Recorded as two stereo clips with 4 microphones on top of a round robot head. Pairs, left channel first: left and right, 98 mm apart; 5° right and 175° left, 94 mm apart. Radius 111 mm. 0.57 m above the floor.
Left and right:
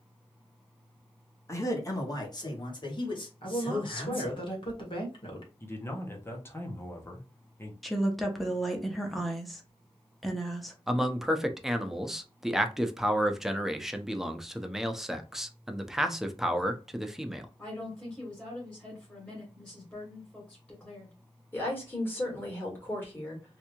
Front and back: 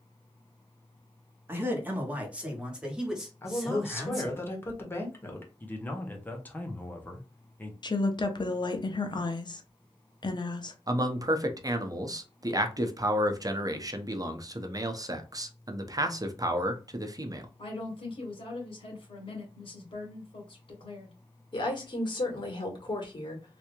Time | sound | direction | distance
1.5 | a man speaking | 125° left | 1.5 m
3.4 | a woman speaking | 60° left | 1.6 m
5.6 | a man speaking | 50° left | 1.2 m
7.8 | a woman speaking | straight ahead | 0.9 m
10.9 | a man speaking | 175° right | 0.8 m
17.6 | a woman speaking | 10° left | 2.5 m
21.5 | a woman speaking | 25° left | 2 m